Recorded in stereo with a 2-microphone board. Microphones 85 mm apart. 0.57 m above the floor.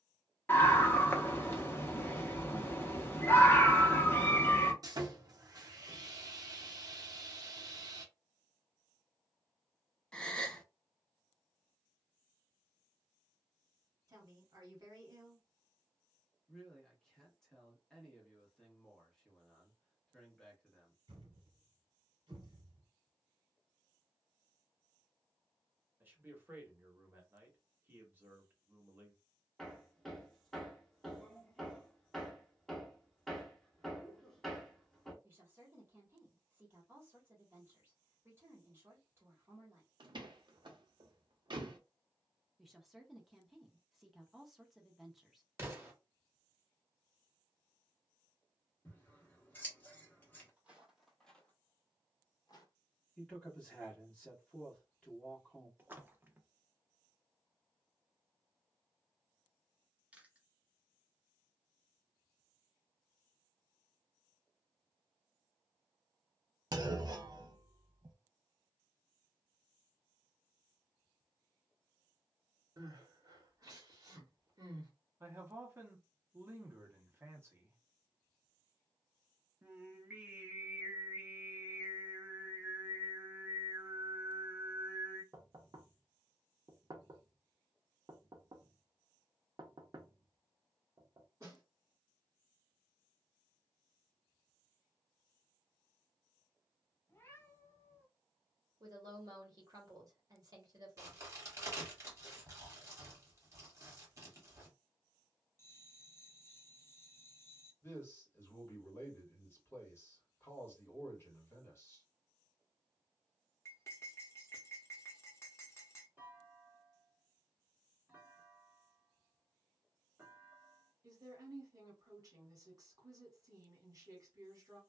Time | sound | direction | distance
0.5 | a scream | 25° left (ahead or behind) | 0.8 m
4.8 | sawing | 45° right (ahead or behind) | 0.8 m
10.1 | a gasp | 10° left (ahead or behind) | 0.6 m
14.1 | a woman speaking | 45° right (ahead or behind) | 1.5 m
16.5 | a man speaking | 5° left (ahead or behind) | 1.0 m
21.1 | a thud | 65° right (ahead or behind) | 1.1 m
26.0 | a man speaking | 20° right (ahead or behind) | 1.0 m
29.6 | hammering | 5° left (ahead or behind) | 0.7 m
35.2 | a woman speaking | 25° right (ahead or behind) | 1.3 m
40.0 | a door slam | 65° right (ahead or behind) | 0.6 m
42.6 | a woman speaking | centre (ahead or behind) | 0.7 m
45.6 | an explosion | 30° right (ahead or behind) | 1.2 m
48.9 | scissors | 25° left (ahead or behind) | 1.1 m
50.6 | footsteps | 15° right (ahead or behind) | 0.9 m
53.2 | a man speaking | 10° left (ahead or behind) | 1.0 m
55.8 | a splash | 25° right (ahead or behind) | 0.5 m
60.1 | chewing | 15° right (ahead or behind) | 0.8 m
66.7 | a clunk | 50° right (ahead or behind) | 0.5 m
72.8 | crying | 45° right (ahead or behind) | 1.1 m
75.2 | a man speaking | 30° right (ahead or behind) | 0.9 m
79.6 | singing | 20° right (ahead or behind) | 0.6 m
85.3 | knocking | 50° right (ahead or behind) | 0.6 m
91.4 | a snare drum | 30° right (ahead or behind) | 1.5 m
97.1 | a cat meowing | 30° left (ahead or behind) | 1.1 m
98.8 | a woman speaking | 45° right (ahead or behind) | 1.1 m
101.0 | a crack | 35° right (ahead or behind) | 1.5 m
105.6 | a bell | 30° left (ahead or behind) | 0.5 m
107.8 | a man speaking | 30° left (ahead or behind) | 1.5 m
113.7 | cutlery clinking | 30° left (ahead or behind) | 0.7 m
116.2 | a clunk | 20° right (ahead or behind) | 1.3 m
121.0 | a woman speaking | 45° right (ahead or behind) | 1.5 m